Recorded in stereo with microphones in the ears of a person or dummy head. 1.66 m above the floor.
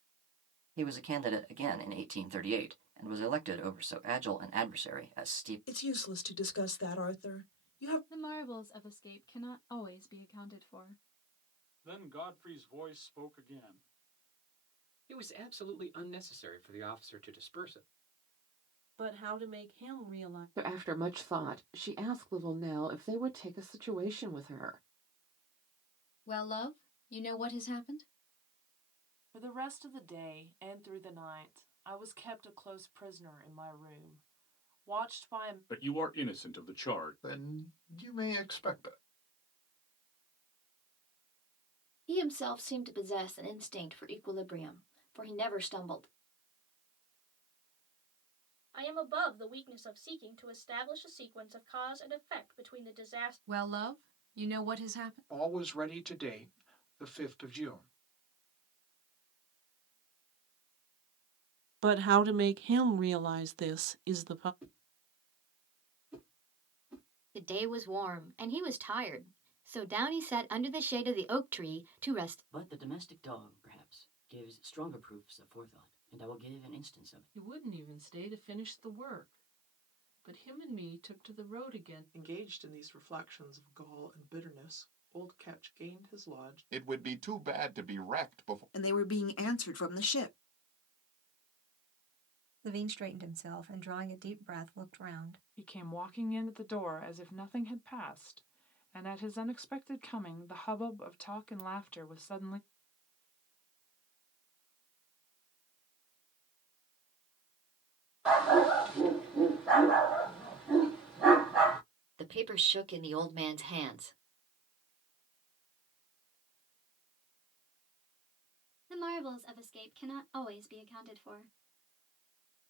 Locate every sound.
0.8 s a man speaking: 45° right (ahead or behind), 1.2 m
5.7 s a woman speaking: 80° left, 1.2 m
8.1 s a woman speaking: 25° left (ahead or behind), 0.6 m
11.8 s a man speaking: 10° right (ahead or behind), 1.8 m
15.1 s a man speaking: 35° right (ahead or behind), 2.5 m
19.0 s a woman speaking: 40° right (ahead or behind), 1.1 m
20.6 s a woman speaking: 20° right (ahead or behind), 0.7 m
26.3 s a woman speaking: 50° left (ahead or behind), 1.1 m
29.3 s a woman speaking: 15° right (ahead or behind), 0.9 m
35.7 s a man speaking: 25° left (ahead or behind), 0.8 m
37.2 s a man speaking: 30° left (ahead or behind), 1.2 m
42.1 s a woman speaking: 10° left (ahead or behind), 1.3 m
48.7 s a woman speaking: 25° right (ahead or behind), 1.6 m
53.5 s a woman speaking: 65° right (ahead or behind), 0.8 m
55.3 s a man speaking: centre (ahead or behind), 1.3 m
61.8 s a woman speaking: 70° right (ahead or behind), 0.6 m
64.6 s a whoosh: 5° right (ahead or behind), 1.6 m
67.3 s a woman speaking: 15° right (ahead or behind), 0.9 m
72.5 s a man speaking: centre (ahead or behind), 2.5 m
77.3 s a woman speaking: 35° right (ahead or behind), 1.9 m
82.1 s a woman speaking: 15° right (ahead or behind), 0.9 m
86.7 s a man speaking: 45° right (ahead or behind), 0.6 m
88.7 s a woman speaking: 85° left, 0.8 m
92.6 s a woman speaking: 60° right (ahead or behind), 0.8 m
95.6 s a woman speaking: 10° left (ahead or behind), 0.8 m
101.6 s a ringtone: 50° right (ahead or behind), 0.8 m
108.2 s a dog barking: 5° right (ahead or behind), 1.9 m
112.2 s a woman speaking: 35° right (ahead or behind), 1.0 m
118.9 s a woman speaking: centre (ahead or behind), 1.3 m